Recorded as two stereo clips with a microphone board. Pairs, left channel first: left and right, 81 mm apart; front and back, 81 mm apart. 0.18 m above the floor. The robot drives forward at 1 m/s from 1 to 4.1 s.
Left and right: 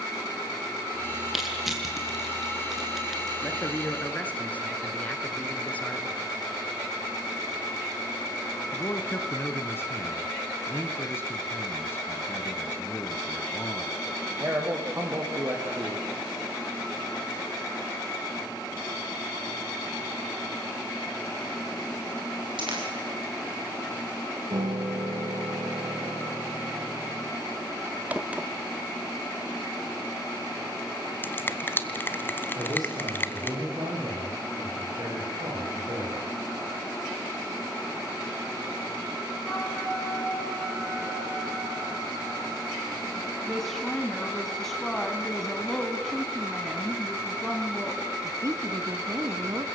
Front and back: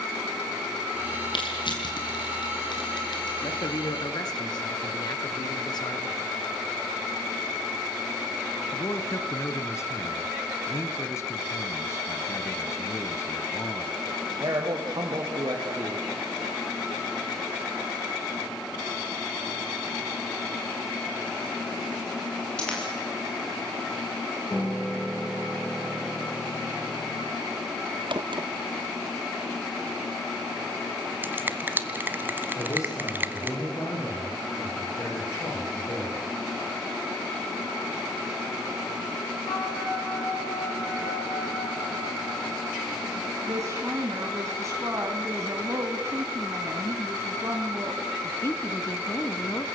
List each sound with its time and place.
1.3 s crushing: straight ahead, 4 m; by 3.3 s 5° right, 2 m
3.4 s a man speaking: 15° left, 2.5 m; by 6.2 s 20° left, 2 m
8.7 s a man speaking: 40° left, 1.8 m
14.1 s a man speaking: 150° right, 5 m
22.6 s a dropped coin: 80° right, 8 m
24.5 s a piano: 85° right, 8.5 m
28.1 s a crack: 160° right, 0.8 m
31.2 s a finger snap: 135° left, 1.1 m
32.5 s a man speaking: 50° right, 7.5 m
39.5 s a flute: 5° left, 6.5 m
43.5 s a woman speaking: 175° left, 2.0 m
48.2 s a woman speaking: 50° right, 1.5 m